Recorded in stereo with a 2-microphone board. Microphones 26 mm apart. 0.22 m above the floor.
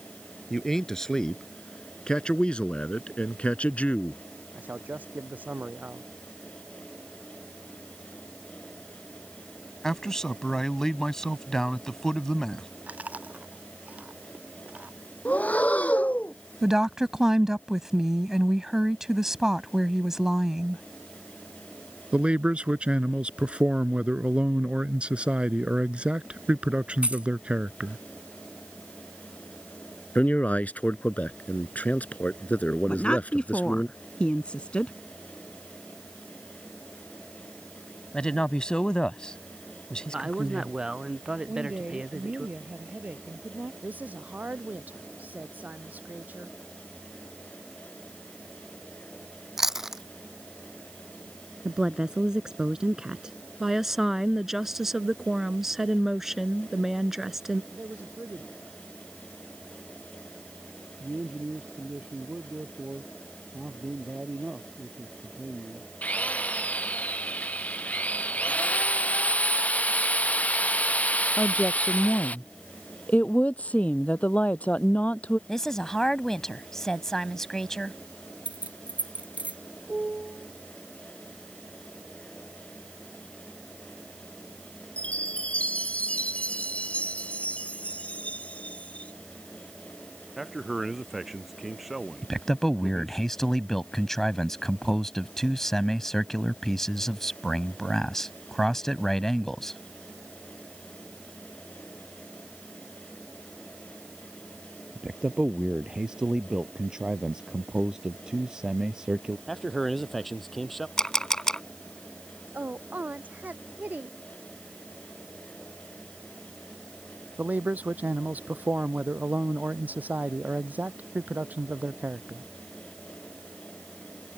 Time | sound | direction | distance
0.5 | a man speaking | 15° left (ahead or behind) | ?
4.5 | a man speaking | 85° right | ?
9.8 | a man speaking | 20° left (ahead or behind) | ?
12.9 | chewing | 65° right (ahead or behind) | ?
15.2 | breathing | 65° left (ahead or behind) | ?
16.6 | a woman speaking | 15° right (ahead or behind) | ?
22.1 | a man speaking | 40° right (ahead or behind) | ?
27.0 | keys jangling | 55° right (ahead or behind) | ?
30.1 | a man speaking | 65° left (ahead or behind) | ?
32.9 | a woman speaking | 40° left (ahead or behind) | ?
38.1 | a woman speaking | 35° left (ahead or behind) | ?
40.1 | a man speaking | 25° right (ahead or behind) | ?
41.5 | a woman speaking | 65° right (ahead or behind) | ?
43.8 | a woman speaking | 80° right | ?
49.6 | chewing | 15° right (ahead or behind) | ?
51.6 | a woman speaking | 25° right (ahead or behind) | ?
53.6 | a woman speaking | 10° right (ahead or behind) | ?
57.7 | a man speaking | 80° right | ?
61.0 | a man speaking | 45° right (ahead or behind) | ?
66.0 | a drill | 65° left (ahead or behind) | ?
71.4 | a woman speaking | 60° left (ahead or behind) | ?
75.5 | a woman speaking | 20° left (ahead or behind) | ?
78.5 | keys jangling | 60° right (ahead or behind) | ?
79.9 | a piano | 30° right (ahead or behind) | ?
85.0 | a chime | 50° left (ahead or behind) | ?
90.4 | a man speaking | 5° right (ahead or behind) | ?
92.2 | a man speaking | 15° left (ahead or behind) | ?
105.0 | a man speaking | 25° right (ahead or behind) | ?
109.5 | a man speaking | 5° left (ahead or behind) | ?
111.0 | a camera shutter | 25° left (ahead or behind) | ?
112.5 | a woman speaking | 80° right | ?
117.4 | a man speaking | 80° right | ?